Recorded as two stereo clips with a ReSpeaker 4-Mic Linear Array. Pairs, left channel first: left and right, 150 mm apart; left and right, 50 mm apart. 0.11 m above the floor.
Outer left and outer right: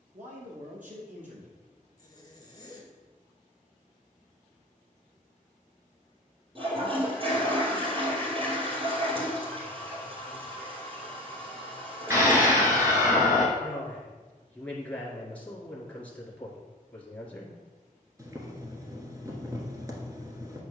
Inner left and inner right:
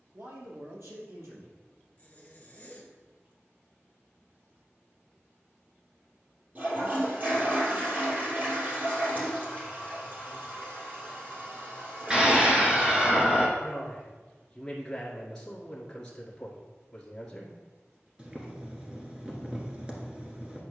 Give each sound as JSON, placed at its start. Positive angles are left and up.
{"t": 0.1, "sound": "a man speaking", "side_deg": -65, "distance_m": 2.5}
{"t": 2.0, "sound": "a zipper", "side_deg": 25, "distance_m": 1.5}
{"t": 6.5, "sound": "a toilet flushing", "side_deg": -40, "distance_m": 2.5}
{"t": 12.1, "sound": "a scream", "side_deg": -20, "distance_m": 1.4}
{"t": 13.6, "sound": "a man speaking", "side_deg": 10, "distance_m": 1.5}
{"t": 18.2, "sound": "boiling", "side_deg": -25, "distance_m": 1.5}